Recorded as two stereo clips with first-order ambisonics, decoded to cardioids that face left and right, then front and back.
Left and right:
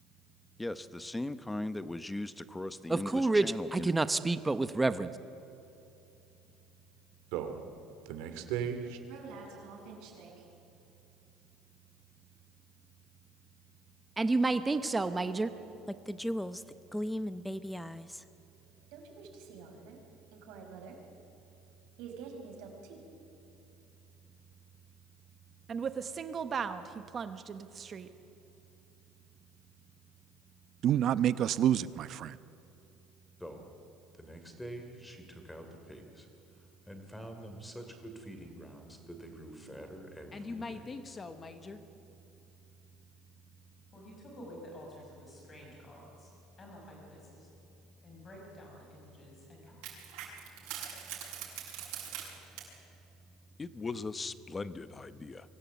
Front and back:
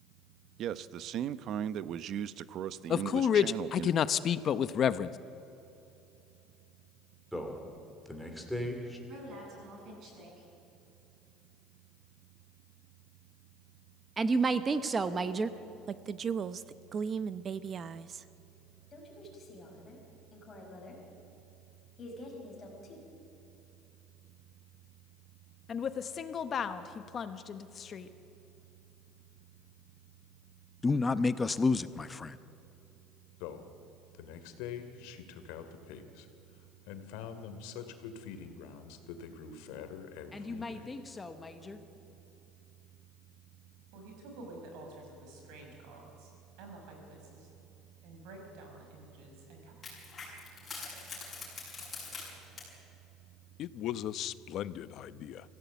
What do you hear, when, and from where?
0.6 s a man speaking: 170° left, 0.5 m
2.9 s a man speaking: 15° right, 0.5 m
7.3 s a man speaking: 90° right, 2.5 m
9.1 s a woman speaking: 125° right, 6.5 m
14.2 s a woman speaking: 155° right, 0.7 m
15.9 s a woman speaking: 170° left, 0.5 m
18.9 s a woman speaking: 70° right, 5.5 m
25.7 s a woman speaking: 40° right, 0.9 m
30.8 s a man speaking: 70° right, 0.5 m
33.4 s a man speaking: 5° left, 2.5 m
40.3 s a woman speaking: 55° left, 1.0 m
43.9 s a woman speaking: 160° left, 6 m
49.8 s a crack: 75° right, 6.5 m
53.6 s a man speaking: 20° left, 0.5 m